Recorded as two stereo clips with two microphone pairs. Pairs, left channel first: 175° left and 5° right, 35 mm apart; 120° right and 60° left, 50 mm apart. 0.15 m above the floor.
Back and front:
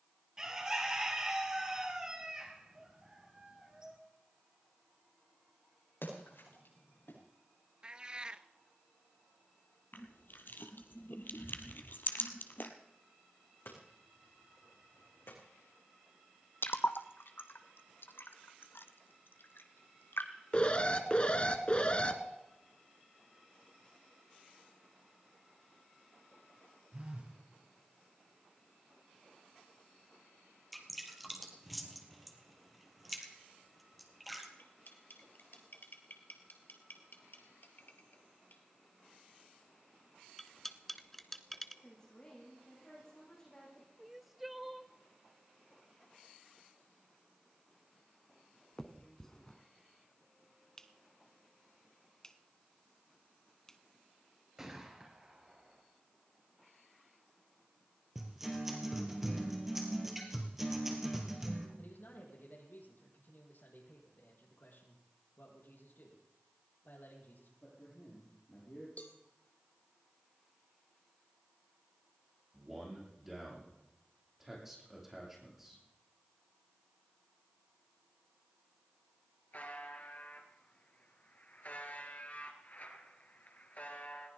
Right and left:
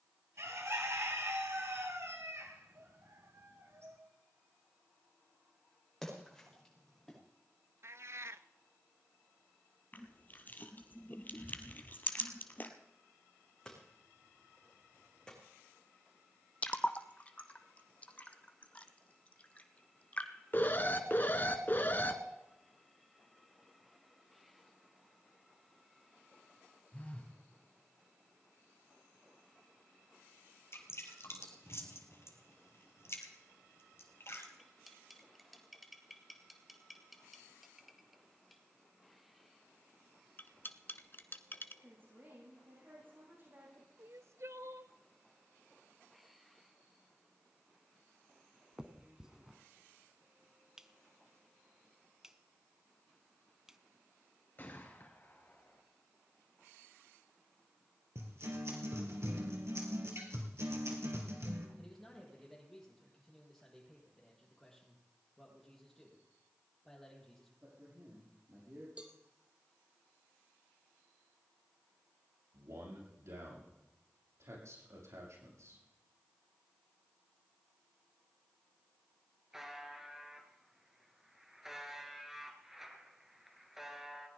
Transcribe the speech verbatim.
What will Jesus do? By letting Jesus... Up your hand, my dear. One down. Text attachments.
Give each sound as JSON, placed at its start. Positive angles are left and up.
{"t": 0.4, "sound": "a bird", "azimuth_deg": 60, "distance_m": 2.5}
{"t": 6.0, "sound": "a splash", "azimuth_deg": 160, "distance_m": 8.0}
{"t": 7.8, "sound": "a cat meowing", "azimuth_deg": 50, "distance_m": 0.6}
{"t": 9.9, "sound": "crushing", "azimuth_deg": -170, "distance_m": 1.5}
{"t": 13.7, "sound": "hammering", "azimuth_deg": 170, "distance_m": 5.0}
{"t": 16.6, "sound": "a splash", "azimuth_deg": 180, "distance_m": 1.2}
{"t": 20.5, "sound": "an alarm", "azimuth_deg": -145, "distance_m": 1.4}
{"t": 26.9, "sound": "a phone buzzing", "azimuth_deg": -60, "distance_m": 2.5}
{"t": 30.7, "sound": "dripping", "azimuth_deg": -95, "distance_m": 2.5}
{"t": 34.6, "sound": "cutlery clinking", "azimuth_deg": 150, "distance_m": 2.0}
{"t": 40.4, "sound": "cutlery clinking", "azimuth_deg": -105, "distance_m": 0.9}
{"t": 41.8, "sound": "a woman speaking", "azimuth_deg": 105, "distance_m": 9.0}
{"t": 44.0, "sound": "crying", "azimuth_deg": 75, "distance_m": 0.6}
{"t": 48.8, "sound": "a finger snap", "azimuth_deg": 120, "distance_m": 0.8}
{"t": 54.6, "sound": "a gunshot", "azimuth_deg": -80, "distance_m": 3.0}
{"t": 58.1, "sound": "a guitar", "azimuth_deg": 70, "distance_m": 4.0}
{"t": 61.8, "sound": "a man speaking", "azimuth_deg": 160, "distance_m": 5.5}
{"t": 67.6, "sound": "a man speaking", "azimuth_deg": 115, "distance_m": 7.5}
{"t": 69.0, "sound": "a cowbell", "azimuth_deg": 125, "distance_m": 2.0}
{"t": 72.5, "sound": "a man speaking", "azimuth_deg": 75, "distance_m": 8.5}
{"t": 79.5, "sound": "a buzzer", "azimuth_deg": 140, "distance_m": 2.5}